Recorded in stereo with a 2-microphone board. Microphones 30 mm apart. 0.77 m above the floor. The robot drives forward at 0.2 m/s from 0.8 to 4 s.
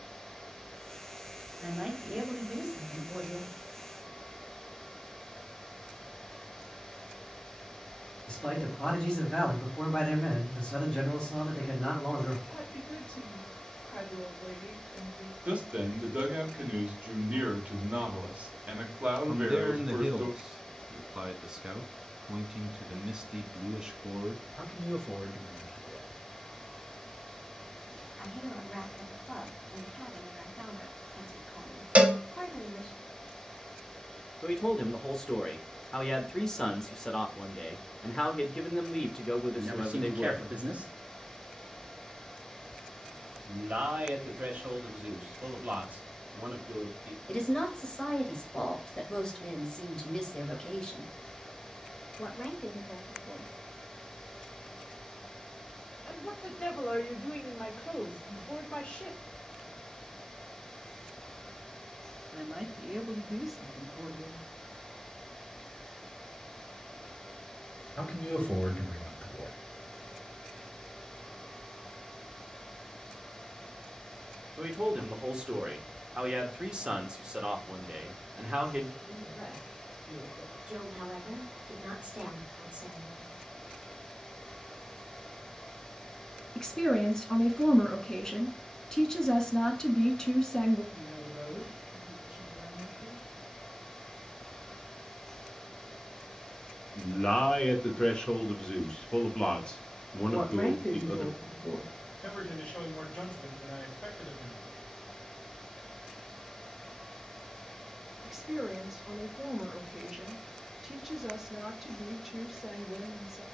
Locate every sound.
1.6 s a woman speaking: 5° right (ahead or behind), 1.2 m; by 3.5 s centre (ahead or behind), 1.5 m
8.3 s a man speaking: 25° left (ahead or behind), 1.5 m
12.5 s a woman speaking: 55° left (ahead or behind), 2 m
15.4 s a man speaking: 50° right (ahead or behind), 1.1 m
19.3 s a man speaking: 25° right (ahead or behind), 0.7 m
24.6 s a man speaking: 20° left (ahead or behind), 0.7 m
28.2 s a woman speaking: 20° left (ahead or behind), 1.2 m
31.9 s a cowbell: 55° right (ahead or behind), 0.8 m
34.4 s a man speaking: 20° left (ahead or behind), 0.5 m
39.6 s a man speaking: 55° right (ahead or behind), 1.2 m
43.4 s a man speaking: 65° right (ahead or behind), 1.1 m
47.3 s a woman speaking: 30° left (ahead or behind), 0.9 m
52.2 s a woman speaking: 35° left (ahead or behind), 0.7 m
56.1 s a woman speaking: 55° left (ahead or behind), 1.8 m
62.3 s a woman speaking: centre (ahead or behind), 0.6 m
68.0 s a man speaking: 50° left (ahead or behind), 1.7 m
74.6 s a man speaking: 30° right (ahead or behind), 0.8 m
79.0 s a man speaking: 30° left (ahead or behind), 1.3 m
80.7 s a woman speaking: 40° right (ahead or behind), 1.7 m
86.5 s a woman speaking: 20° left (ahead or behind), 0.8 m
90.9 s a woman speaking: 25° right (ahead or behind), 2 m
97.0 s a man speaking: 30° left (ahead or behind), 0.6 m
100.3 s a woman speaking: 40° left (ahead or behind), 0.7 m
102.2 s a man speaking: 50° left (ahead or behind), 1.5 m
108.2 s a woman speaking: 10° right (ahead or behind), 0.7 m